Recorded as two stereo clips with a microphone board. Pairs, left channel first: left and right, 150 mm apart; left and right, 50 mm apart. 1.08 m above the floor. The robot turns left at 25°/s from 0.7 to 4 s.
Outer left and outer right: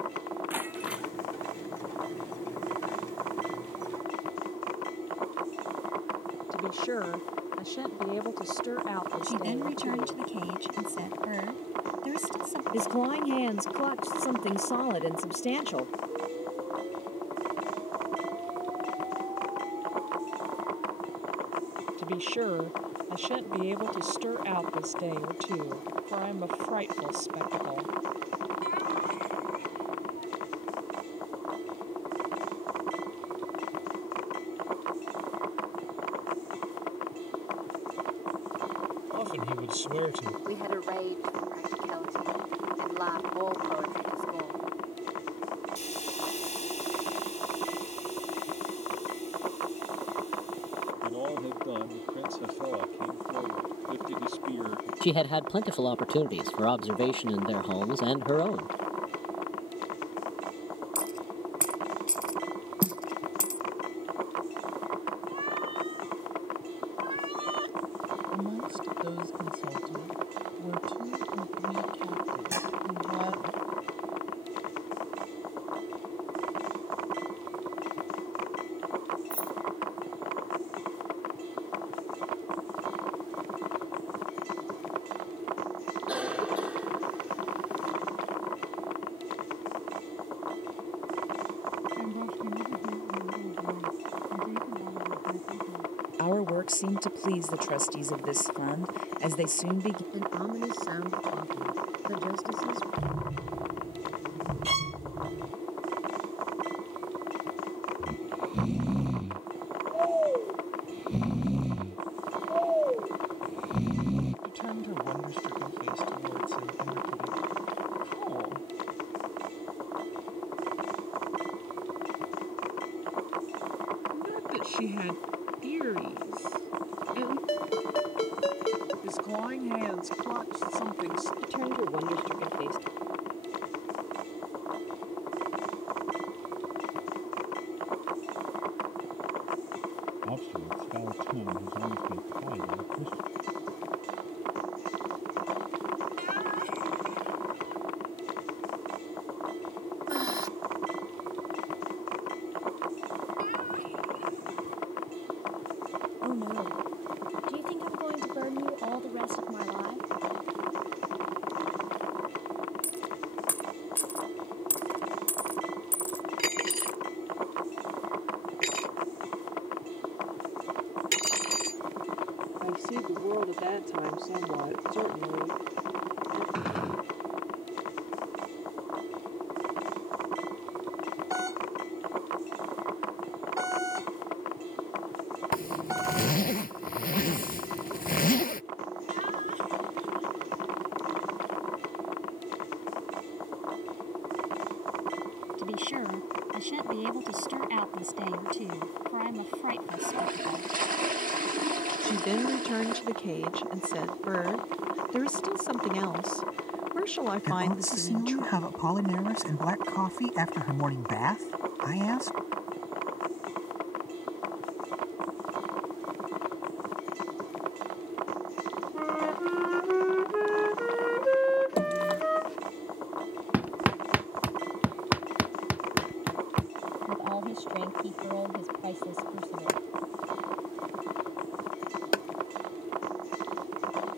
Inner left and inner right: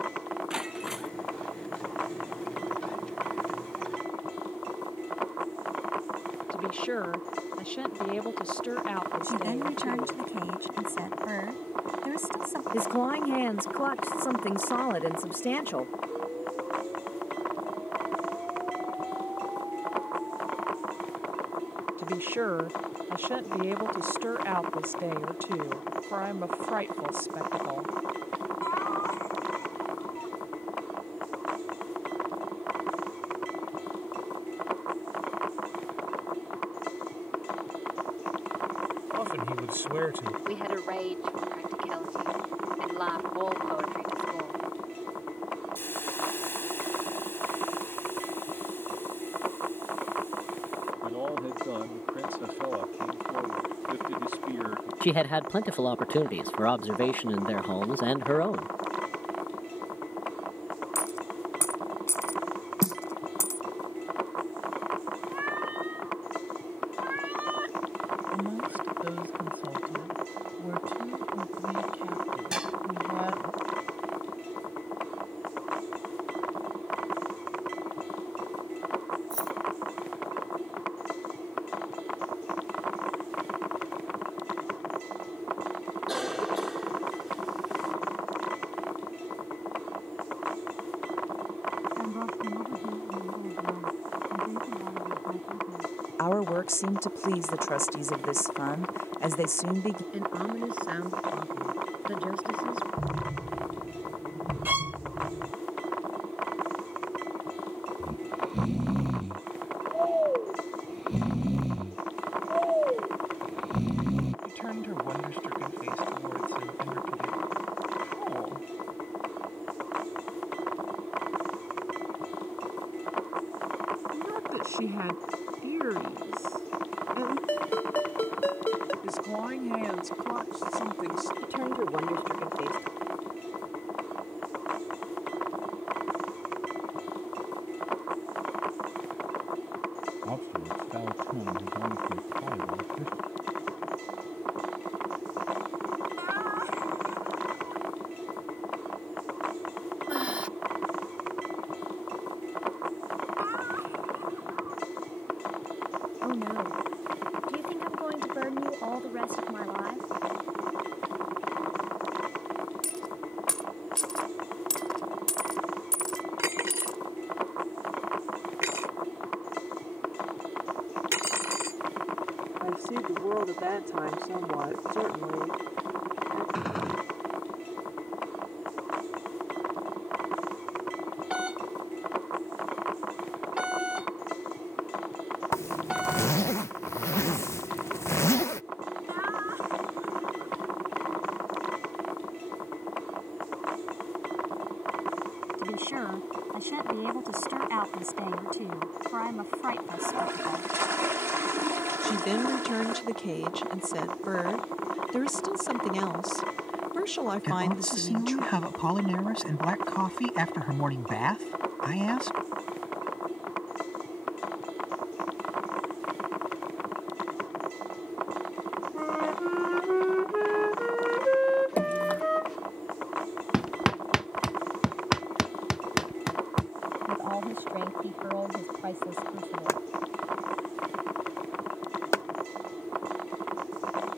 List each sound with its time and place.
0.5 s breaking glass: 15° right (ahead or behind); by 1.1 s 5° right (ahead or behind)
6.5 s a woman speaking: 25° left (ahead or behind)
9.2 s a woman speaking: 55° right (ahead or behind)
12.7 s a woman speaking: 45° left (ahead or behind)
16.1 s an explosion: 40° right (ahead or behind)
22.0 s a woman speaking: 50° right (ahead or behind)
28.6 s laughter: 90° left
39.1 s a man speaking: 50° right (ahead or behind)
40.5 s a woman speaking: 20° right (ahead or behind)
45.8 s a hiss: 50° left (ahead or behind)
51.0 s a man speaking: 45° right (ahead or behind)
55.0 s a man speaking: 35° left (ahead or behind)
61.0 s a dropped coin: 65° left (ahead or behind)
62.8 s a snare drum: 10° right (ahead or behind)
65.3 s a cat meowing: 40° right (ahead or behind)
68.3 s a woman speaking: 35° right (ahead or behind)
72.5 s dishes clattering: 15° right (ahead or behind)
79.3 s keys jangling: 10° left (ahead or behind)
86.1 s a cough: 10° right (ahead or behind)
92.0 s a woman speaking: 65° right (ahead or behind)
96.2 s a woman speaking: 65° left (ahead or behind)
100.1 s a woman speaking: 25° right (ahead or behind)
103.0 s an explosion: 60° right (ahead or behind)
104.7 s a violin: 45° right (ahead or behind)
108.0 s snoring: 5° right (ahead or behind)
114.5 s a woman speaking: 35° left (ahead or behind)
124.1 s a woman speaking: 85° right
127.5 s a ringtone: 45° left (ahead or behind)
129.0 s a woman speaking: centre (ahead or behind)
131.4 s a woman speaking: 50° right (ahead or behind)
140.2 s a man speaking: 55° right (ahead or behind)
146.2 s laughter: 75° right (ahead or behind)
150.1 s breathing: 25° right (ahead or behind)
153.4 s laughter: 65° right (ahead or behind)
156.2 s a woman speaking: 40° right (ahead or behind)
162.8 s a dropped coin: 15° left (ahead or behind)
166.4 s cutlery clinking: 70° right (ahead or behind)
172.6 s a woman speaking: 65° right (ahead or behind)
176.5 s a gunshot: 5° right (ahead or behind)
181.3 s a doorbell: 20° right (ahead or behind)
185.5 s a zipper: 70° left (ahead or behind)
189.1 s laughter: 55° right (ahead or behind)
195.6 s a woman speaking: 55° right (ahead or behind)
199.9 s a toilet flushing: 65° right (ahead or behind)
202.0 s a woman speaking: 10° left (ahead or behind)
207.4 s a man speaking: 20° left (ahead or behind)
218.9 s a flute: centre (ahead or behind)
221.8 s dripping: 40° left (ahead or behind)
223.5 s hammering: 10° right (ahead or behind)
227.1 s a woman speaking: 45° right (ahead or behind)
229.7 s chopping: 75° left (ahead or behind)